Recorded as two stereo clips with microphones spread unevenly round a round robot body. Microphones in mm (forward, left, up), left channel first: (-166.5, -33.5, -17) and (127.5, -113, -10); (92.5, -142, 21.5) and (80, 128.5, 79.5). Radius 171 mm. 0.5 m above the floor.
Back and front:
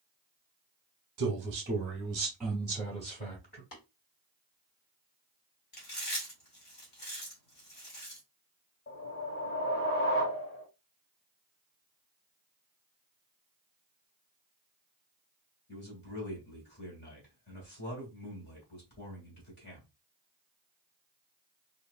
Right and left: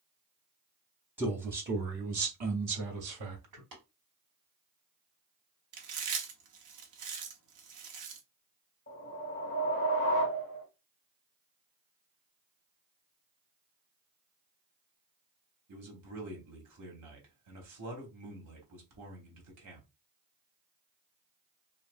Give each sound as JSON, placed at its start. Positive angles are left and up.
{"t": 1.2, "sound": "a man speaking", "azimuth_deg": 15, "distance_m": 1.0}
{"t": 3.7, "sound": "tapping", "azimuth_deg": 140, "distance_m": 1.8}
{"t": 5.7, "sound": "chewing", "azimuth_deg": 105, "distance_m": 0.9}
{"t": 8.9, "sound": "a whoosh", "azimuth_deg": -150, "distance_m": 1.7}
{"t": 15.7, "sound": "a man speaking", "azimuth_deg": 110, "distance_m": 1.4}